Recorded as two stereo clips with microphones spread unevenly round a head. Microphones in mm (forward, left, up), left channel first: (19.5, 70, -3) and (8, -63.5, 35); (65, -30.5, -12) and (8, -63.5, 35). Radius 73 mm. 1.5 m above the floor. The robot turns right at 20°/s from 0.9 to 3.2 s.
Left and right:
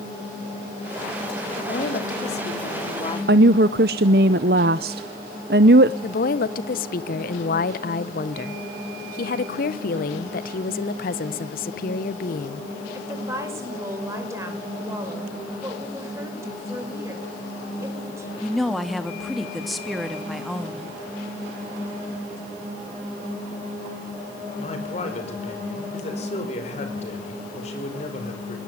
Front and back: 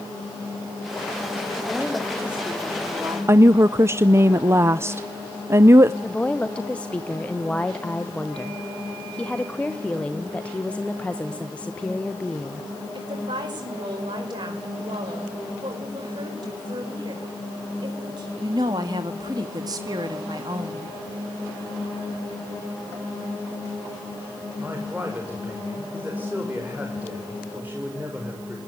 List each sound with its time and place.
1.6 s a woman speaking: 115° left, 4 m; by 3.2 s 145° left, 4 m
3.3 s a woman speaking: 110° right, 0.7 m
6.0 s a woman speaking: 110° left, 1.3 m
12.9 s a woman speaking: 165° right, 5.5 m
18.4 s a woman speaking: straight behind, 2 m
24.6 s a man speaking: 130° left, 6 m